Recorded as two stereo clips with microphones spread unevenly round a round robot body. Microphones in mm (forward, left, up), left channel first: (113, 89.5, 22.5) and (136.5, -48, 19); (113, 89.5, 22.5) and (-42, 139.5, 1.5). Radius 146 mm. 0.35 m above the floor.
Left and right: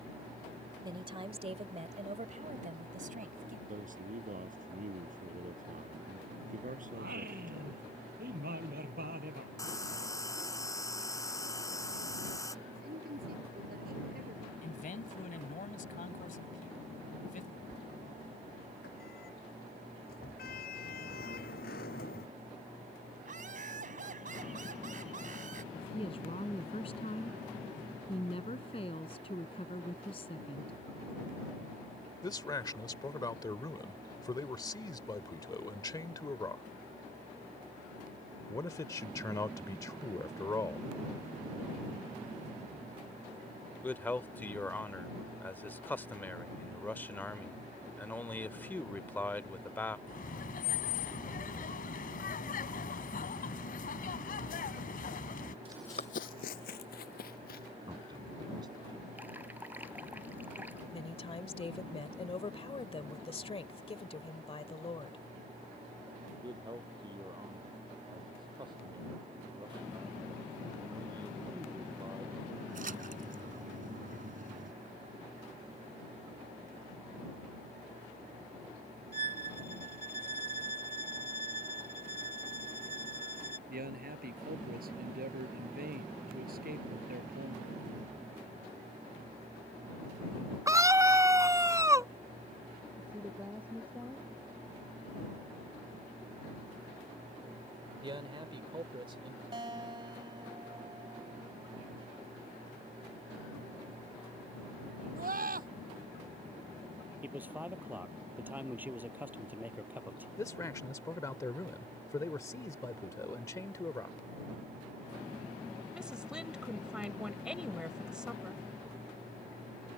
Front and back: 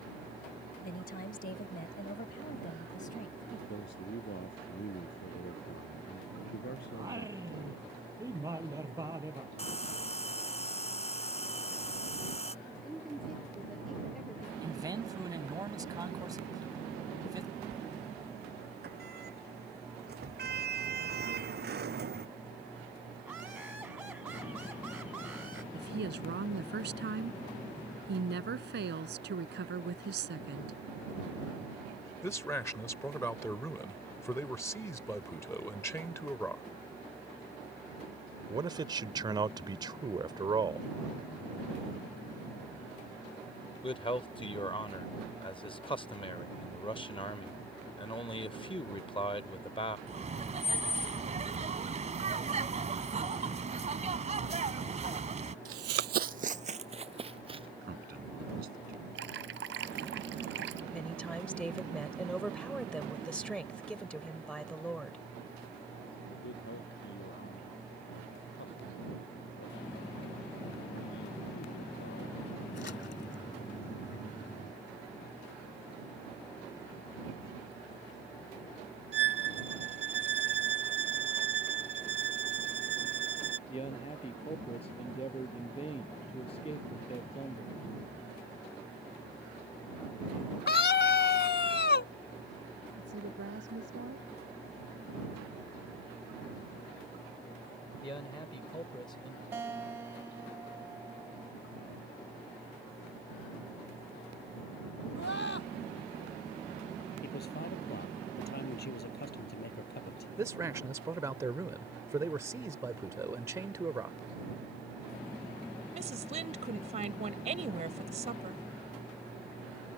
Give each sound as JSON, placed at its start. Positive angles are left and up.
{"t": 0.8, "sound": "a woman speaking", "azimuth_deg": -30}
{"t": 3.7, "sound": "a man speaking", "azimuth_deg": -60}
{"t": 6.9, "sound": "singing", "azimuth_deg": -115}
{"t": 9.6, "sound": "a bell", "azimuth_deg": 35}
{"t": 12.7, "sound": "a woman speaking", "azimuth_deg": -105}
{"t": 14.6, "sound": "a man speaking", "azimuth_deg": 100}
{"t": 17.7, "sound": "a sliding door", "azimuth_deg": 145}
{"t": 23.2, "sound": "laughter", "azimuth_deg": -115}
{"t": 25.7, "sound": "a woman speaking", "azimuth_deg": 165}
{"t": 32.2, "sound": "a man speaking", "azimuth_deg": 55}
{"t": 38.5, "sound": "a man speaking", "azimuth_deg": 145}
{"t": 43.8, "sound": "a man speaking", "azimuth_deg": 30}
{"t": 50.1, "sound": "laughter", "azimuth_deg": 120}
{"t": 55.6, "sound": "running footsteps", "azimuth_deg": -140}
{"t": 57.8, "sound": "a man speaking", "azimuth_deg": -155}
{"t": 59.1, "sound": "dripping", "azimuth_deg": -165}
{"t": 60.9, "sound": "a woman speaking", "azimuth_deg": 70}
{"t": 66.4, "sound": "a man speaking", "azimuth_deg": -25}
{"t": 72.7, "sound": "a splash", "azimuth_deg": -65}
{"t": 79.1, "sound": "a violin", "azimuth_deg": -150}
{"t": 83.7, "sound": "a man speaking", "azimuth_deg": -90}
{"t": 90.7, "sound": "a scream", "azimuth_deg": -15}
{"t": 93.0, "sound": "a woman speaking", "azimuth_deg": -165}
{"t": 98.0, "sound": "a man speaking", "azimuth_deg": -80}
{"t": 99.5, "sound": "a guitar", "azimuth_deg": -125}
{"t": 105.2, "sound": "a scream", "azimuth_deg": -70}
{"t": 107.2, "sound": "a man speaking", "azimuth_deg": -5}
{"t": 110.4, "sound": "a man speaking", "azimuth_deg": 135}
{"t": 115.9, "sound": "a woman speaking", "azimuth_deg": -165}